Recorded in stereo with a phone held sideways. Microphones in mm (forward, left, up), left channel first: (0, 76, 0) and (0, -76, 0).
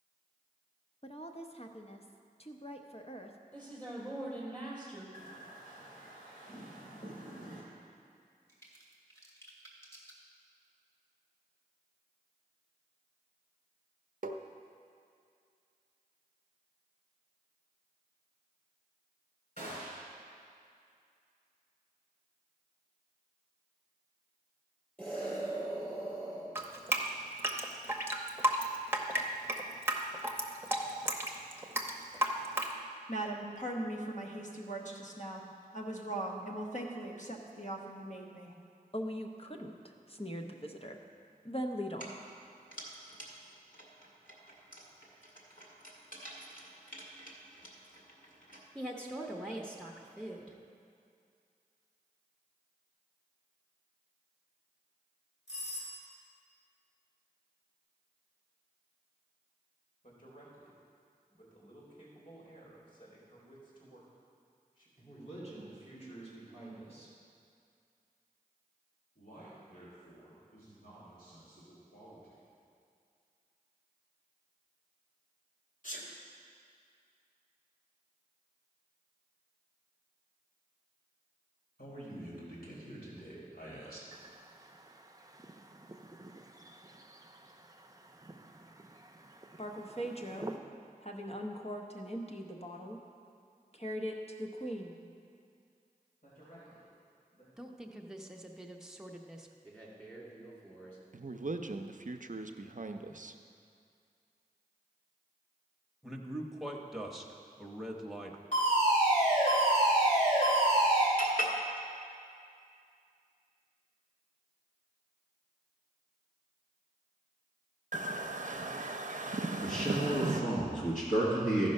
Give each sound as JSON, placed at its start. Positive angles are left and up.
{"t": 1.0, "sound": "a woman speaking", "side_deg": 40, "distance_m": 0.7}
{"t": 3.5, "sound": "a woman speaking", "side_deg": 10, "distance_m": 3.5}
{"t": 5.1, "sound": "a bird", "side_deg": 65, "distance_m": 3.0}
{"t": 8.5, "sound": "a crack", "side_deg": 15, "distance_m": 1.4}
{"t": 14.2, "sound": "tapping", "side_deg": -65, "distance_m": 0.6}
{"t": 19.6, "sound": "a gunshot", "side_deg": 55, "distance_m": 3.5}
{"t": 25.0, "sound": "an explosion", "side_deg": 15, "distance_m": 3.5}
{"t": 26.6, "sound": "dripping", "side_deg": -15, "distance_m": 0.7}
{"t": 33.1, "sound": "a woman speaking", "side_deg": 55, "distance_m": 1.1}
{"t": 38.9, "sound": "a woman speaking", "side_deg": 40, "distance_m": 0.7}
{"t": 42.0, "sound": "keys jangling", "side_deg": 65, "distance_m": 1.5}
{"t": 48.8, "sound": "a woman speaking", "side_deg": 5, "distance_m": 0.9}
{"t": 55.5, "sound": "a doorbell", "side_deg": 45, "distance_m": 4.0}
{"t": 60.0, "sound": "a man speaking", "side_deg": 70, "distance_m": 3.5}
{"t": 65.0, "sound": "a man speaking", "side_deg": 45, "distance_m": 3.5}
{"t": 69.2, "sound": "a man speaking", "side_deg": 75, "distance_m": 2.5}
{"t": 75.8, "sound": "a sneeze", "side_deg": 60, "distance_m": 1.8}
{"t": 81.8, "sound": "a man speaking", "side_deg": 80, "distance_m": 3.5}
{"t": 84.1, "sound": "a bird", "side_deg": -25, "distance_m": 0.5}
{"t": 89.6, "sound": "a woman speaking", "side_deg": 45, "distance_m": 0.9}
{"t": 96.2, "sound": "a man speaking", "side_deg": 70, "distance_m": 3.0}
{"t": 97.6, "sound": "a woman speaking", "side_deg": -5, "distance_m": 0.7}
{"t": 99.6, "sound": "a man speaking", "side_deg": 10, "distance_m": 2.5}
{"t": 101.1, "sound": "a man speaking", "side_deg": -60, "distance_m": 0.5}
{"t": 106.0, "sound": "a man speaking", "side_deg": 0, "distance_m": 0.9}
{"t": 108.5, "sound": "a fire alarm", "side_deg": 55, "distance_m": 3.5}
{"t": 111.2, "sound": "a clink", "side_deg": 60, "distance_m": 1.4}
{"t": 117.9, "sound": "a bird", "side_deg": -55, "distance_m": 0.6}
{"t": 119.6, "sound": "a man speaking", "side_deg": 55, "distance_m": 1.7}